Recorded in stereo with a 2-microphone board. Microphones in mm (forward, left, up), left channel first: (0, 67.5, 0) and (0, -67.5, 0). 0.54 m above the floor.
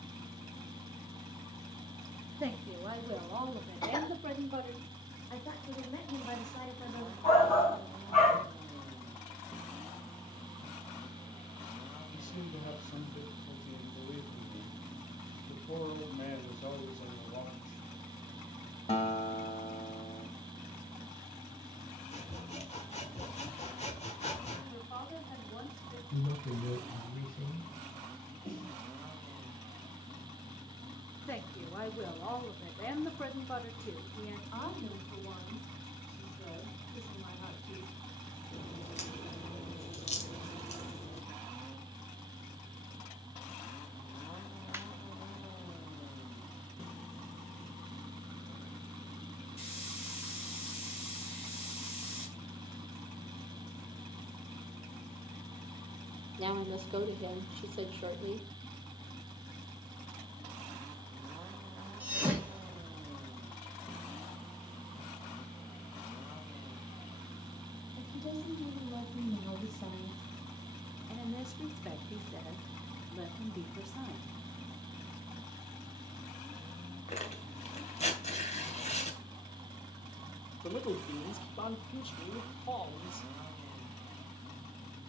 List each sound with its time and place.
2.4 s a woman speaking: 15° right (ahead or behind), 0.8 m; by 4.8 s 50° right (ahead or behind), 1.5 m
3.8 s a cough: 30° left (ahead or behind), 1.2 m
5.3 s a woman speaking: 25° left (ahead or behind), 2.5 m
7.2 s a shout: 50° left (ahead or behind), 4.5 m
12.1 s a man speaking: 60° left (ahead or behind), 2.5 m
18.9 s a guitar: 45° left (ahead or behind), 1.2 m
22.1 s sawing: 50° left (ahead or behind), 1.9 m
24.7 s a woman speaking: 25° left (ahead or behind), 4 m
26.1 s a man speaking: 75° left (ahead or behind), 4 m
28.4 s a snare drum: 80° left, 3.5 m
31.3 s a woman speaking: 15° left (ahead or behind), 1.0 m
34.5 s a woman speaking: 45° left (ahead or behind), 2.5 m
38.5 s a crack: 50° left (ahead or behind), 1.7 m
44.7 s laughter: 15° right (ahead or behind), 0.8 m
49.6 s a hiss: 45° left (ahead or behind), 3.5 m
56.4 s a woman speaking: 40° right (ahead or behind), 1.0 m
62.0 s a thud: 10° right (ahead or behind), 1.8 m
68.0 s a woman speaking: 25° left (ahead or behind), 2.5 m
71.1 s a woman speaking: 5° right (ahead or behind), 1.1 m
77.1 s tearing paper: 50° left (ahead or behind), 1.5 m
80.6 s a man speaking: 40° left (ahead or behind), 1.1 m